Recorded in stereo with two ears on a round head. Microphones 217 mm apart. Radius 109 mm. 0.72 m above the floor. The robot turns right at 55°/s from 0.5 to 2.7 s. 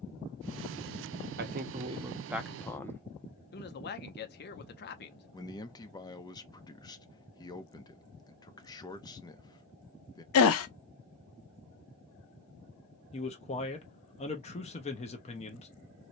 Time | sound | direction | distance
1.4 | a man speaking | 60° right | 0.6 m
3.5 | a man speaking | 45° left (ahead or behind) | 0.7 m
5.3 | a man speaking | 15° left (ahead or behind) | 0.6 m
10.3 | a gasp | 60° left (ahead or behind) | 0.6 m
13.1 | a man speaking | 25° left (ahead or behind) | 0.9 m